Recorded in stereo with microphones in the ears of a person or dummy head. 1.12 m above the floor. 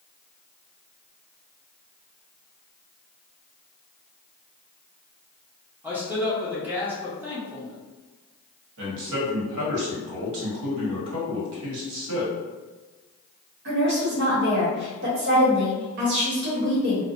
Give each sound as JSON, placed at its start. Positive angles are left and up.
{"t": 5.8, "sound": "a man speaking", "side_deg": -10, "distance_m": 0.7}
{"t": 8.8, "sound": "a man speaking", "side_deg": -75, "distance_m": 1.2}
{"t": 13.7, "sound": "a woman speaking", "side_deg": -60, "distance_m": 1.0}